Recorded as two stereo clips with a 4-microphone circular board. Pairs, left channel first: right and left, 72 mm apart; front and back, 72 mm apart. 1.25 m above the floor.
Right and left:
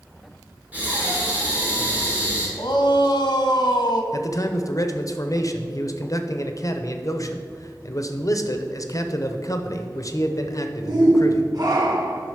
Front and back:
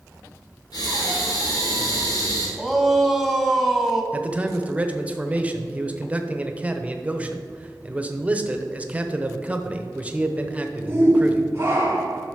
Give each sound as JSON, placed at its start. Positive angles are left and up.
{"t": 0.7, "sound": "breathing", "azimuth_deg": 25, "distance_m": 3.0}
{"t": 2.6, "sound": "a shout", "azimuth_deg": -90, "distance_m": 1.5}
{"t": 4.1, "sound": "a man speaking", "azimuth_deg": -115, "distance_m": 0.9}
{"t": 10.9, "sound": "a shout", "azimuth_deg": 120, "distance_m": 2.0}